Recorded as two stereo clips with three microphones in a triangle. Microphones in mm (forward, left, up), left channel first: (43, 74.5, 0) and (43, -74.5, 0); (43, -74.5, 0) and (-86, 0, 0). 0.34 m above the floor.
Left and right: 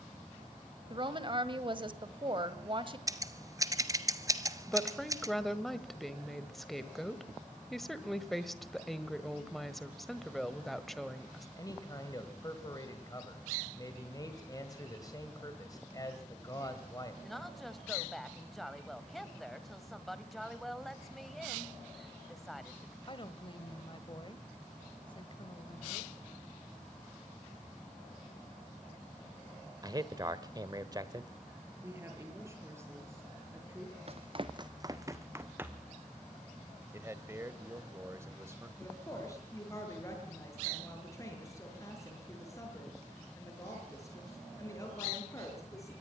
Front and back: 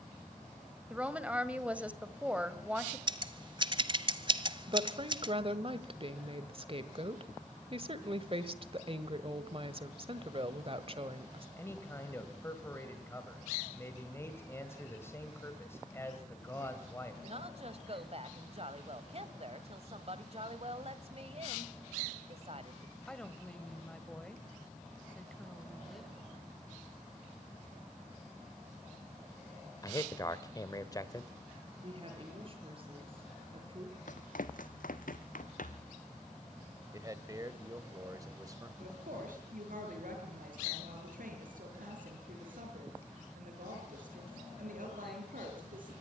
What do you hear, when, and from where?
0.9 s a woman speaking: 130° right, 1.5 m
3.1 s scissors: 155° right, 0.8 m
4.7 s a woman speaking: straight behind, 1.4 m
11.6 s a man speaking: 35° left, 1.9 m
17.2 s a woman speaking: straight behind, 1.5 m
23.1 s a woman speaking: 50° left, 1.4 m
29.8 s a man speaking: 65° right, 1.0 m
31.8 s a woman speaking: 160° right, 6.5 m
34.1 s running footsteps: 50° right, 0.9 m; by 35.9 s 10° right, 1.6 m
36.9 s a man speaking: 155° right, 1.2 m
38.8 s a woman speaking: 160° left, 7 m